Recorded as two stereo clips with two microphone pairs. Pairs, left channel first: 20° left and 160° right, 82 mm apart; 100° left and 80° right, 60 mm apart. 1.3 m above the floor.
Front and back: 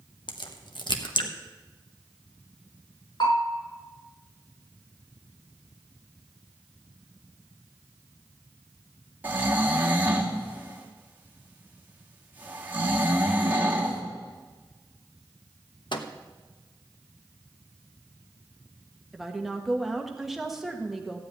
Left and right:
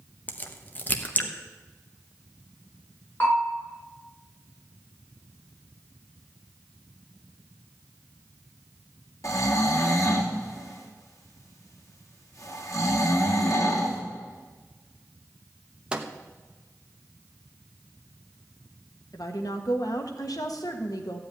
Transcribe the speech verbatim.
If I do not go out, I shall certainly go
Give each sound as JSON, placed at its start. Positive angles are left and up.
{"t": 0.3, "sound": "a crack", "azimuth_deg": 40, "distance_m": 1.1}
{"t": 3.2, "sound": "a bell", "azimuth_deg": 45, "distance_m": 6.0}
{"t": 9.2, "sound": "snoring", "azimuth_deg": 130, "distance_m": 2.0}
{"t": 15.9, "sound": "a microwave", "azimuth_deg": -5, "distance_m": 1.0}
{"t": 19.1, "sound": "a woman speaking", "azimuth_deg": 110, "distance_m": 1.5}